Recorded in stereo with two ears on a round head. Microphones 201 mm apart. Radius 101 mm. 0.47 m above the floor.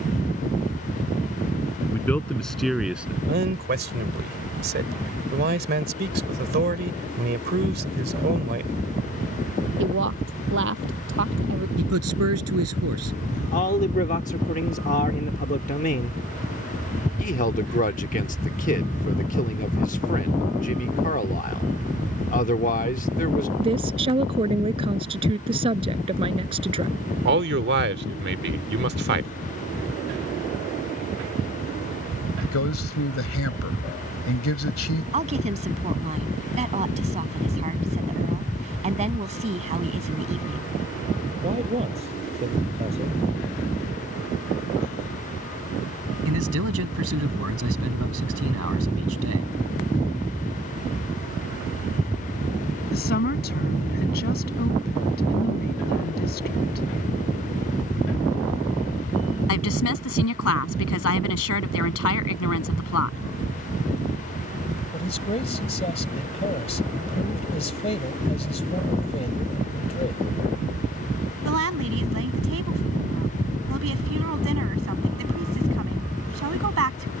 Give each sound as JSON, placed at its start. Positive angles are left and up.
{"t": 1.9, "sound": "a man speaking", "side_deg": 10}
{"t": 3.3, "sound": "a man speaking", "side_deg": -45}
{"t": 9.8, "sound": "a woman speaking", "side_deg": -60}
{"t": 11.8, "sound": "a man speaking", "side_deg": -80}
{"t": 13.5, "sound": "a man speaking", "side_deg": 35}
{"t": 17.2, "sound": "a man speaking", "side_deg": 35}
{"t": 23.6, "sound": "a woman speaking", "side_deg": -25}
{"t": 27.2, "sound": "a man speaking", "side_deg": -50}
{"t": 32.4, "sound": "a man speaking", "side_deg": 65}
{"t": 35.1, "sound": "a woman speaking", "side_deg": -35}
{"t": 41.4, "sound": "a man speaking", "side_deg": -30}
{"t": 46.2, "sound": "a man speaking", "side_deg": -70}
{"t": 52.9, "sound": "a woman speaking", "side_deg": 50}
{"t": 59.5, "sound": "a woman speaking", "side_deg": 75}
{"t": 64.9, "sound": "a man speaking", "side_deg": 30}
{"t": 71.5, "sound": "a woman speaking", "side_deg": -70}